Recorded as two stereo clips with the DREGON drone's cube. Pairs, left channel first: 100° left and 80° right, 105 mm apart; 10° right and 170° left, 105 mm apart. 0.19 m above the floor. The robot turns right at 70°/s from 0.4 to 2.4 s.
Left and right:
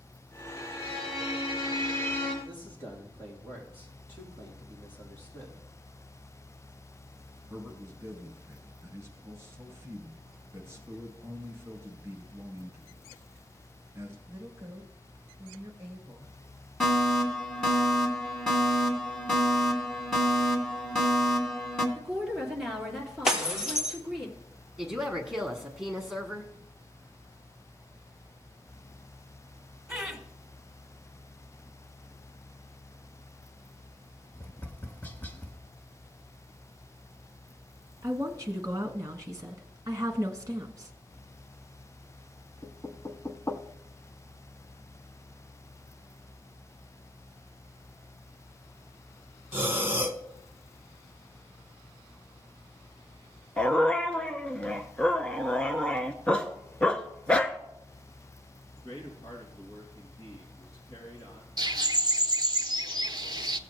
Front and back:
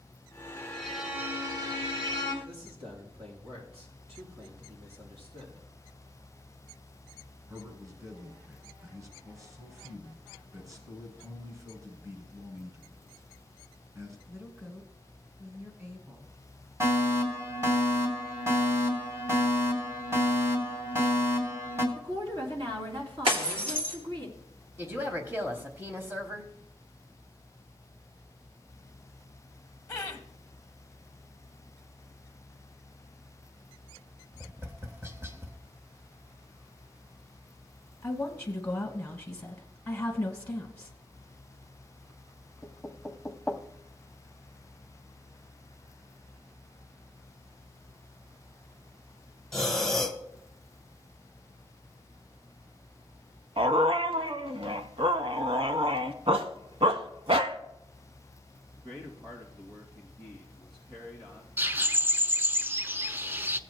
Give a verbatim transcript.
This is done in plain words, too plain to be misunderstood. Herbert was deadly faint, and his pulse so feeble that Spilett only felt it beat long intervals. As little goat, when you're able. The quarter of an hour that followed went to green. Did you ever kill a subpoena server? I want you to go out now, she said. I have no stamps. The greater part of the work, indeed, was carried on.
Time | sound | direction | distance
0.6 | a violin | 55° left | 3 m
2.4 | a man speaking | 170° left | 4.5 m
7.5 | a man speaking | 135° right | 2 m
14.3 | a woman speaking | 135° right | 1.7 m
16.8 | a fire alarm | 175° right | 2.5 m
21.9 | a woman speaking | 170° right | 3 m
23.3 | breaking glass | 165° right | 3 m
24.8 | a woman speaking | 160° right | 1.0 m
29.9 | laughter | 5° left | 1.6 m
34.3 | tapping | 145° left | 0.9 m
38.0 | a woman speaking | 75° right | 1.3 m
42.6 | knocking | 75° left | 0.7 m
49.5 | breathing | 95° right | 1.1 m
53.6 | a dog barking | 175° left | 0.7 m
58.8 | a man speaking | 150° left | 2.5 m
61.6 | a bird | 120° right | 0.5 m